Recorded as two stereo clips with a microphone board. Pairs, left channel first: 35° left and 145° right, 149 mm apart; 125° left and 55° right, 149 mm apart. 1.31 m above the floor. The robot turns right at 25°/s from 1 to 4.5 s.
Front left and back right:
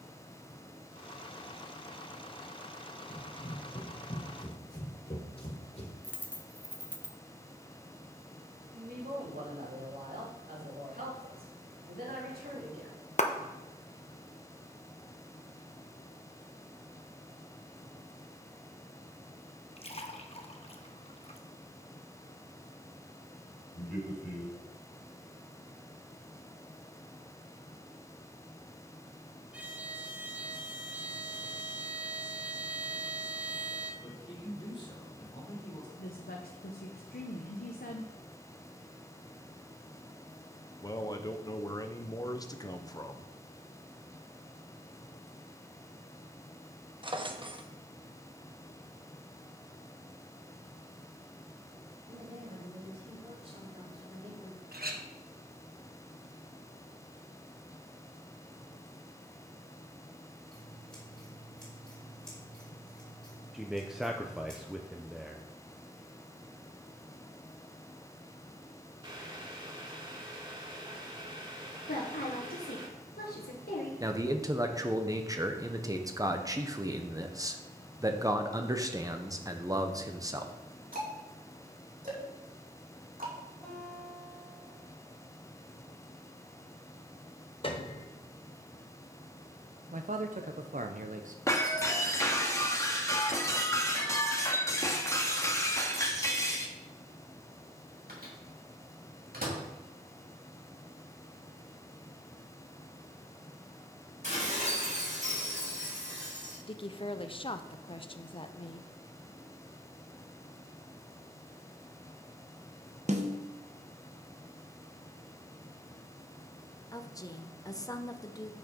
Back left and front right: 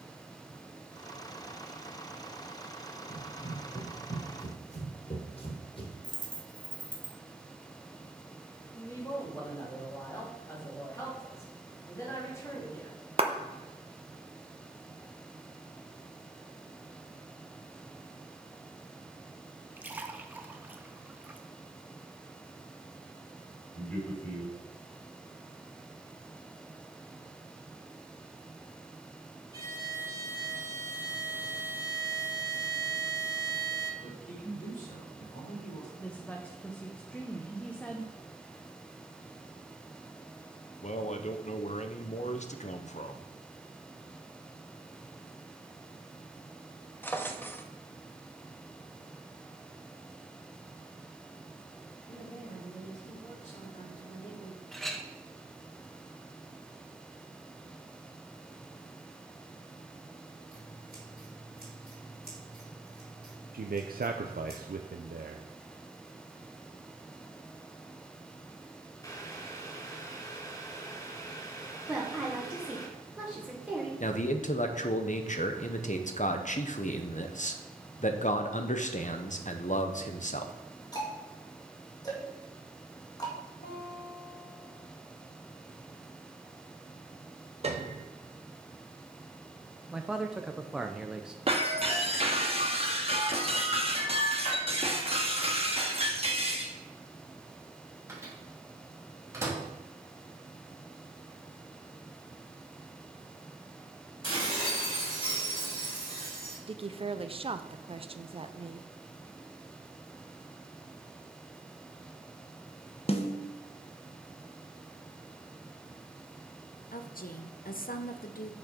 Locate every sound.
3.1 s running footsteps: 70° left, 4 m; by 5.9 s 75° left, 2.5 m
6.0 s a dropped coin: 105° left, 1.0 m
8.7 s a man speaking: 165° right, 3 m
13.2 s a clap: 5° right, 0.9 m
19.8 s a splash: 20° left, 0.7 m
23.7 s a man speaking: 155° right, 4 m
29.5 s a violin: 75° right, 1.1 m
34.0 s a man speaking: 100° left, 3.5 m
36.0 s a woman speaking: 45° left, 0.8 m
40.8 s a man speaking: 95° left, 0.7 m
47.0 s a drawer: 170° right, 0.7 m
52.1 s a woman speaking: 165° left, 3.5 m
54.7 s a clink: 145° right, 1.0 m
60.5 s scissors: 120° left, 4 m
63.5 s a man speaking: 60° right, 0.5 m
69.0 s boiling: straight behind, 1.2 m
71.9 s a woman speaking: 25° left, 1.3 m
74.0 s a man speaking: 150° left, 0.8 m
80.9 s ticking: 170° right, 2 m
83.6 s a guitar: 115° left, 2 m
87.6 s a piano: 15° right, 0.8 m
89.9 s a man speaking: 140° right, 0.6 m
91.5 s breaking glass: 25° right, 0.9 m
98.1 s a microwave: 125° right, 2.5 m
104.2 s dishes clattering: straight behind, 5 m
106.7 s a woman speaking: 10° right, 0.5 m
113.1 s a snare drum: 175° left, 0.9 m
116.9 s a woman speaking: 100° left, 0.7 m